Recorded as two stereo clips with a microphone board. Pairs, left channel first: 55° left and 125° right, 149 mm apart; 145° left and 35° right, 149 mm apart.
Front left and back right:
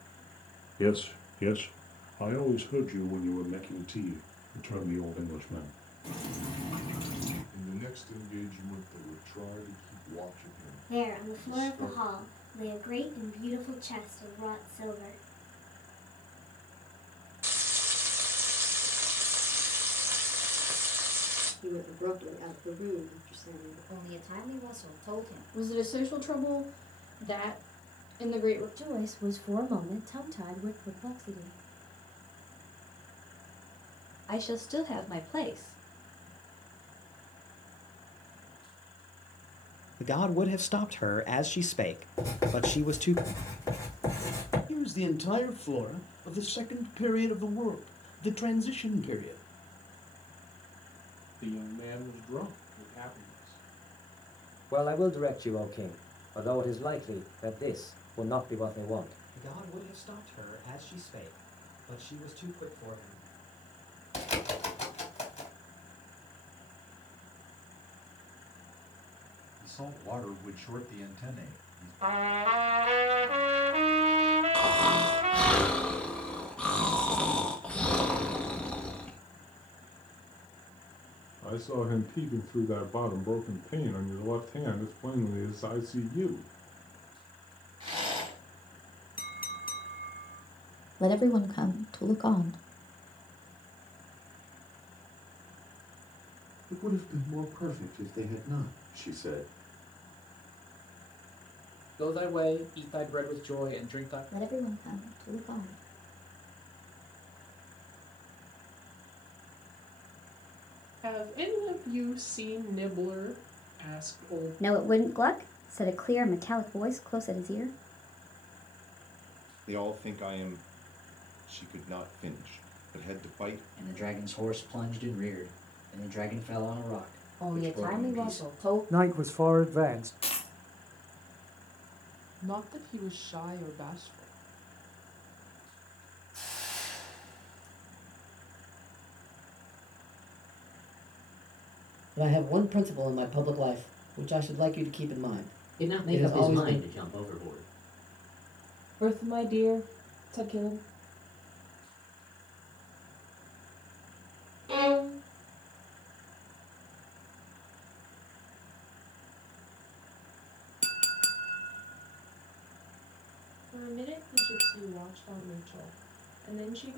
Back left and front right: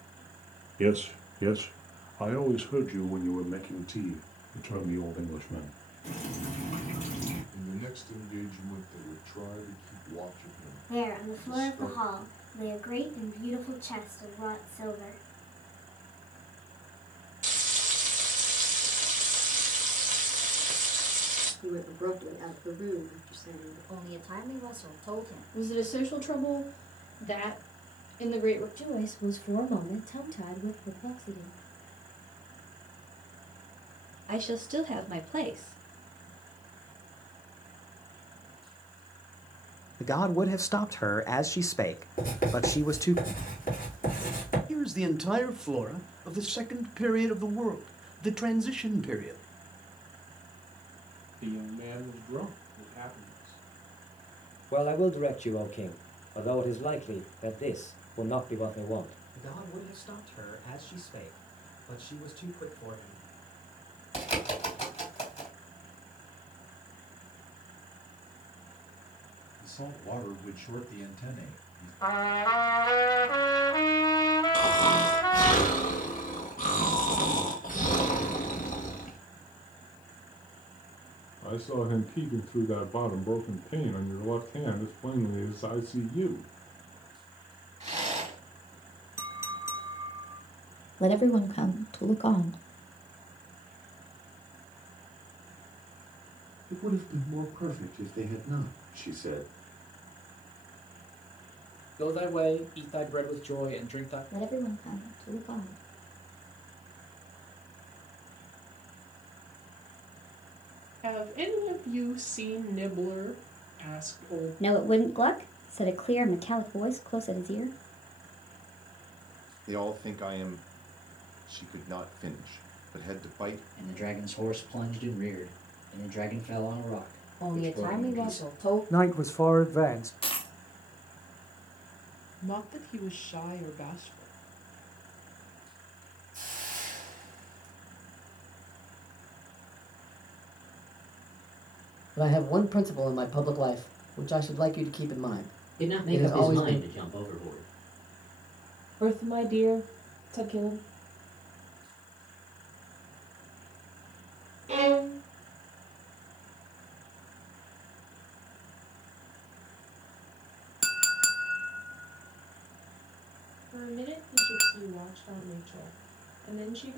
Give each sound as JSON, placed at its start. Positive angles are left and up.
{"t": 0.8, "sound": "a man speaking", "azimuth_deg": -5, "distance_m": 0.9}
{"t": 6.0, "sound": "dripping", "azimuth_deg": 105, "distance_m": 2.5}
{"t": 7.5, "sound": "a man speaking", "azimuth_deg": 90, "distance_m": 3.0}
{"t": 10.9, "sound": "a woman speaking", "azimuth_deg": 75, "distance_m": 2.5}
{"t": 17.4, "sound": "frying", "azimuth_deg": -50, "distance_m": 1.4}
{"t": 21.6, "sound": "a woman speaking", "azimuth_deg": -90, "distance_m": 2.0}
{"t": 23.9, "sound": "a woman speaking", "azimuth_deg": -90, "distance_m": 1.5}
{"t": 25.5, "sound": "a woman speaking", "azimuth_deg": 110, "distance_m": 2.5}
{"t": 28.8, "sound": "a woman speaking", "azimuth_deg": 170, "distance_m": 1.4}
{"t": 34.3, "sound": "a woman speaking", "azimuth_deg": -10, "distance_m": 1.7}
{"t": 40.0, "sound": "a man speaking", "azimuth_deg": 80, "distance_m": 0.6}
{"t": 42.2, "sound": "writing", "azimuth_deg": 125, "distance_m": 3.0}
{"t": 44.7, "sound": "a man speaking", "azimuth_deg": 50, "distance_m": 0.9}
{"t": 51.4, "sound": "a man speaking", "azimuth_deg": -10, "distance_m": 1.3}
{"t": 54.7, "sound": "a man speaking", "azimuth_deg": 115, "distance_m": 0.9}
{"t": 59.4, "sound": "a man speaking", "azimuth_deg": 95, "distance_m": 3.5}
{"t": 64.1, "sound": "a bird", "azimuth_deg": 100, "distance_m": 3.5}
{"t": 69.6, "sound": "a man speaking", "azimuth_deg": 135, "distance_m": 3.5}
{"t": 72.0, "sound": "a trumpet", "azimuth_deg": -155, "distance_m": 1.2}
{"t": 74.5, "sound": "snoring", "azimuth_deg": 135, "distance_m": 1.2}
{"t": 81.4, "sound": "a man speaking", "azimuth_deg": 110, "distance_m": 0.8}
{"t": 87.8, "sound": "a rattle", "azimuth_deg": -70, "distance_m": 3.0}
{"t": 89.2, "sound": "a clink", "azimuth_deg": 40, "distance_m": 0.8}
{"t": 91.0, "sound": "a woman speaking", "azimuth_deg": 110, "distance_m": 0.7}
{"t": 96.7, "sound": "a man speaking", "azimuth_deg": -60, "distance_m": 2.0}
{"t": 102.0, "sound": "a man speaking", "azimuth_deg": 110, "distance_m": 1.5}
{"t": 104.3, "sound": "a woman speaking", "azimuth_deg": 100, "distance_m": 1.4}
{"t": 111.0, "sound": "a woman speaking", "azimuth_deg": -65, "distance_m": 2.0}
{"t": 114.6, "sound": "a woman speaking", "azimuth_deg": 120, "distance_m": 0.9}
{"t": 119.7, "sound": "a man speaking", "azimuth_deg": -90, "distance_m": 1.0}
{"t": 123.8, "sound": "a man speaking", "azimuth_deg": 140, "distance_m": 2.5}
{"t": 127.4, "sound": "a woman speaking", "azimuth_deg": 165, "distance_m": 1.4}
{"t": 128.9, "sound": "a man speaking", "azimuth_deg": -170, "distance_m": 0.5}
{"t": 130.2, "sound": "a dropped coin", "azimuth_deg": 100, "distance_m": 0.8}
{"t": 132.4, "sound": "a woman speaking", "azimuth_deg": 175, "distance_m": 0.8}
{"t": 136.3, "sound": "a hiss", "azimuth_deg": -30, "distance_m": 1.3}
{"t": 142.2, "sound": "a man speaking", "azimuth_deg": -150, "distance_m": 1.1}
{"t": 145.8, "sound": "a man speaking", "azimuth_deg": 110, "distance_m": 2.5}
{"t": 149.0, "sound": "a woman speaking", "azimuth_deg": -85, "distance_m": 1.9}
{"t": 154.7, "sound": "a violin", "azimuth_deg": -70, "distance_m": 0.9}
{"t": 160.8, "sound": "a clink", "azimuth_deg": -125, "distance_m": 0.5}
{"t": 163.7, "sound": "a woman speaking", "azimuth_deg": -80, "distance_m": 3.0}